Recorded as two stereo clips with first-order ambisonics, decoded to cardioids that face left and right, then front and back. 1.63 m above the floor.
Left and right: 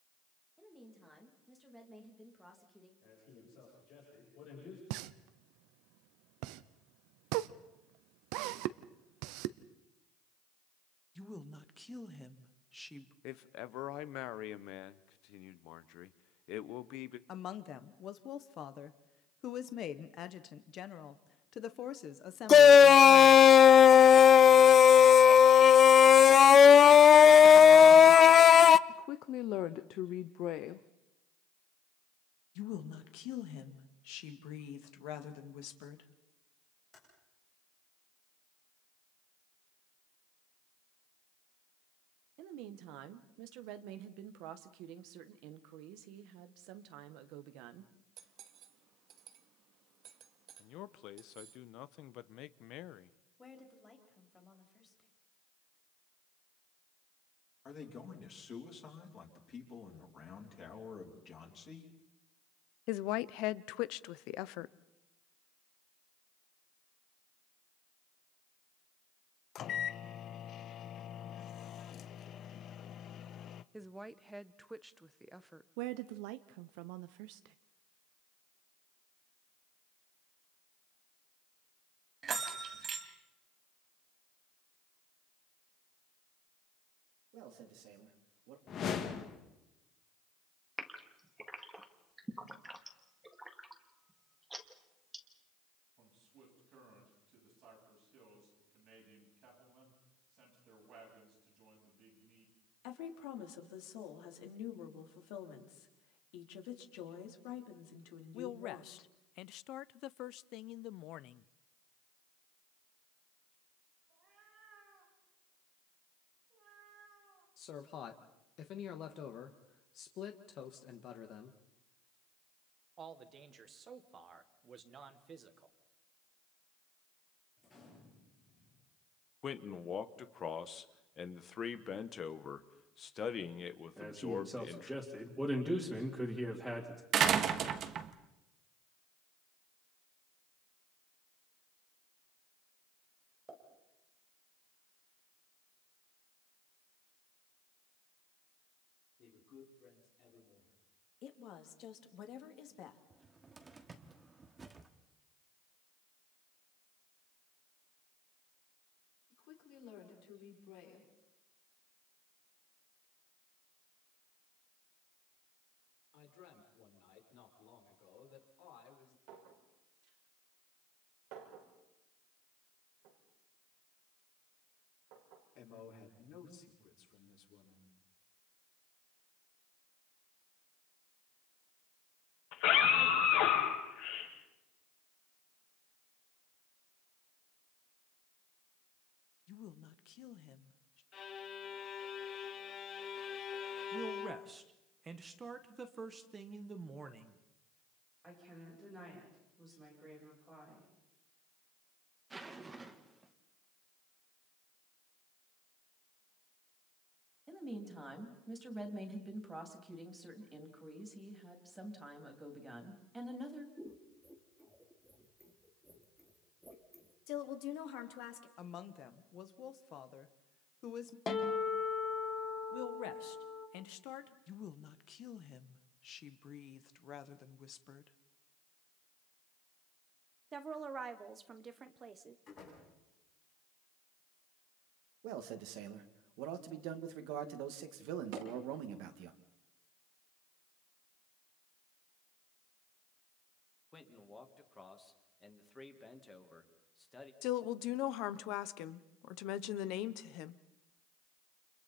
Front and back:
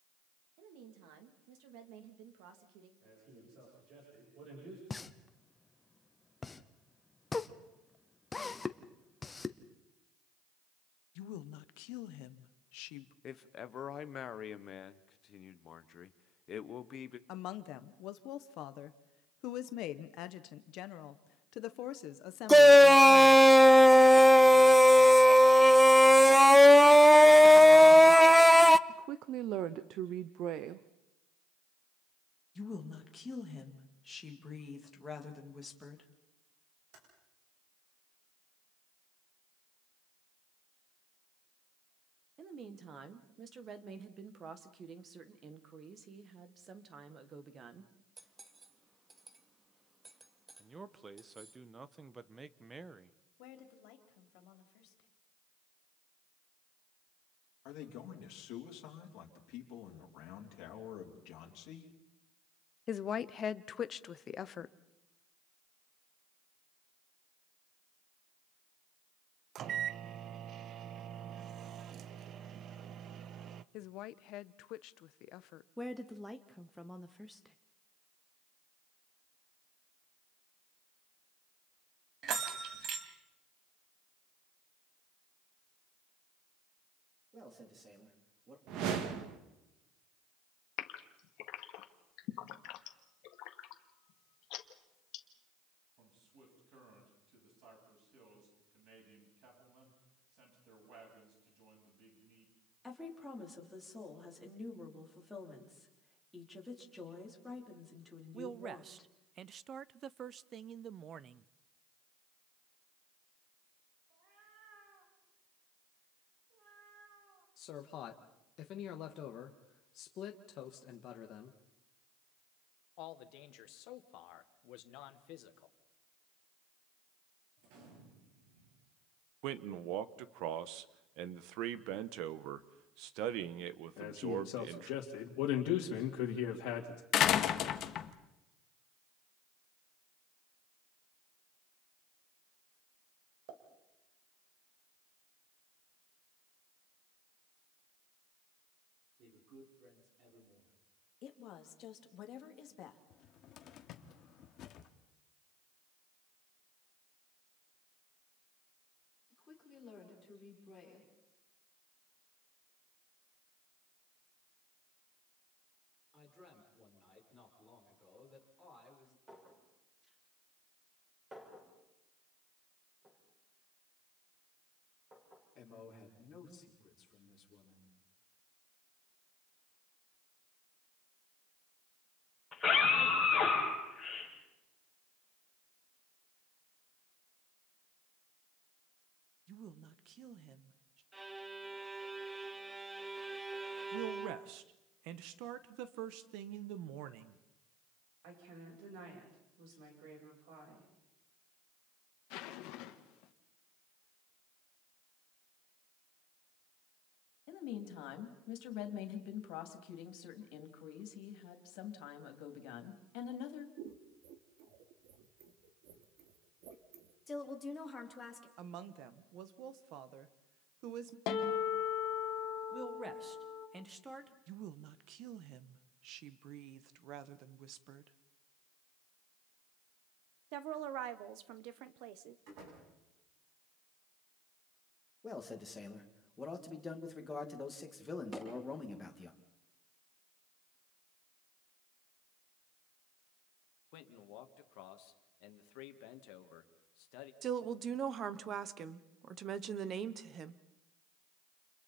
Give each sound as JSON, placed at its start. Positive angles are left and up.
{"t": 0.6, "sound": "a woman speaking", "azimuth_deg": 180, "distance_m": 3.0}
{"t": 3.0, "sound": "a man speaking", "azimuth_deg": 135, "distance_m": 8.5}
{"t": 4.9, "sound": "a pop", "azimuth_deg": -75, "distance_m": 0.8}
{"t": 11.2, "sound": "a woman speaking", "azimuth_deg": 5, "distance_m": 1.1}
{"t": 13.2, "sound": "a man speaking", "azimuth_deg": 60, "distance_m": 0.9}
{"t": 17.3, "sound": "a woman speaking", "azimuth_deg": 35, "distance_m": 0.9}
{"t": 22.5, "sound": "a shout", "azimuth_deg": 85, "distance_m": 0.5}
{"t": 28.9, "sound": "a woman speaking", "azimuth_deg": 135, "distance_m": 0.6}
{"t": 32.5, "sound": "a woman speaking", "azimuth_deg": 75, "distance_m": 2.0}
{"t": 36.9, "sound": "typing on a keyboard", "azimuth_deg": 165, "distance_m": 9.0}
{"t": 42.4, "sound": "a woman speaking", "azimuth_deg": -115, "distance_m": 1.4}
{"t": 48.2, "sound": "cutlery clinking", "azimuth_deg": -105, "distance_m": 1.2}
{"t": 50.6, "sound": "a man speaking", "azimuth_deg": 105, "distance_m": 0.7}
{"t": 53.4, "sound": "a woman speaking", "azimuth_deg": 15, "distance_m": 3.0}
{"t": 57.6, "sound": "a man speaking", "azimuth_deg": 30, "distance_m": 3.0}
{"t": 62.9, "sound": "a woman speaking", "azimuth_deg": 60, "distance_m": 0.7}
{"t": 69.5, "sound": "a microwave", "azimuth_deg": 135, "distance_m": 0.6}
{"t": 73.7, "sound": "a woman speaking", "azimuth_deg": -5, "distance_m": 0.7}
{"t": 75.8, "sound": "a woman speaking", "azimuth_deg": -90, "distance_m": 0.7}
{"t": 82.2, "sound": "a bell", "azimuth_deg": -145, "distance_m": 2.0}
{"t": 87.3, "sound": "a man speaking", "azimuth_deg": -110, "distance_m": 3.5}
{"t": 88.7, "sound": "a whoosh", "azimuth_deg": 145, "distance_m": 2.0}
{"t": 90.8, "sound": "a gasp", "azimuth_deg": -5, "distance_m": 1.5}
{"t": 96.0, "sound": "a man speaking", "azimuth_deg": -140, "distance_m": 10.0}
{"t": 102.8, "sound": "a woman speaking", "azimuth_deg": 85, "distance_m": 3.5}
{"t": 108.3, "sound": "a man speaking", "azimuth_deg": 120, "distance_m": 0.5}
{"t": 114.1, "sound": "a cat meowing", "azimuth_deg": -140, "distance_m": 4.5}
{"t": 117.6, "sound": "a man speaking", "azimuth_deg": 45, "distance_m": 1.3}
{"t": 123.0, "sound": "a man speaking", "azimuth_deg": -25, "distance_m": 1.5}
{"t": 127.6, "sound": "a gunshot", "azimuth_deg": 165, "distance_m": 7.5}
{"t": 129.4, "sound": "a man speaking", "azimuth_deg": 155, "distance_m": 1.1}
{"t": 134.0, "sound": "a man speaking", "azimuth_deg": 0, "distance_m": 2.0}
{"t": 137.1, "sound": "a door slam", "azimuth_deg": -40, "distance_m": 1.3}
{"t": 143.5, "sound": "a pop", "azimuth_deg": -165, "distance_m": 4.0}
{"t": 149.2, "sound": "a man speaking", "azimuth_deg": 140, "distance_m": 5.5}
{"t": 151.2, "sound": "a woman speaking", "azimuth_deg": 45, "distance_m": 2.5}
{"t": 153.1, "sound": "a cupboard door", "azimuth_deg": -20, "distance_m": 1.4}
{"t": 159.3, "sound": "a woman speaking", "azimuth_deg": 70, "distance_m": 6.0}
{"t": 166.1, "sound": "a man speaking", "azimuth_deg": 90, "distance_m": 6.0}
{"t": 169.3, "sound": "a clink", "azimuth_deg": -110, "distance_m": 5.5}
{"t": 175.6, "sound": "a man speaking", "azimuth_deg": 60, "distance_m": 6.0}
{"t": 182.5, "sound": "a scream", "azimuth_deg": 80, "distance_m": 6.5}
{"t": 189.5, "sound": "a woman speaking", "azimuth_deg": 125, "distance_m": 1.3}
{"t": 191.1, "sound": "a violin", "azimuth_deg": 105, "distance_m": 0.9}
{"t": 193.9, "sound": "a man speaking", "azimuth_deg": -165, "distance_m": 1.2}
{"t": 198.2, "sound": "a woman speaking", "azimuth_deg": -175, "distance_m": 9.5}
{"t": 202.3, "sound": "a zipper", "azimuth_deg": -15, "distance_m": 1.6}
{"t": 207.5, "sound": "a woman speaking", "azimuth_deg": -10, "distance_m": 3.0}
{"t": 213.8, "sound": "scissors", "azimuth_deg": 180, "distance_m": 2.5}
{"t": 217.3, "sound": "a woman speaking", "azimuth_deg": 75, "distance_m": 2.5}
{"t": 218.6, "sound": "a woman speaking", "azimuth_deg": 140, "distance_m": 1.4}
{"t": 221.3, "sound": "a guitar", "azimuth_deg": 25, "distance_m": 2.5}
{"t": 222.7, "sound": "a man speaking", "azimuth_deg": 100, "distance_m": 1.7}
{"t": 224.5, "sound": "a woman speaking", "azimuth_deg": 145, "distance_m": 1.1}
{"t": 230.5, "sound": "a woman speaking", "azimuth_deg": -160, "distance_m": 1.1}
{"t": 232.5, "sound": "a door slam", "azimuth_deg": 155, "distance_m": 10.0}
{"t": 235.2, "sound": "a man speaking", "azimuth_deg": -75, "distance_m": 2.0}
{"t": 238.3, "sound": "hammering", "azimuth_deg": -105, "distance_m": 8.0}
{"t": 243.9, "sound": "a man speaking", "azimuth_deg": 10, "distance_m": 1.9}
{"t": 247.4, "sound": "a woman speaking", "azimuth_deg": 120, "distance_m": 1.0}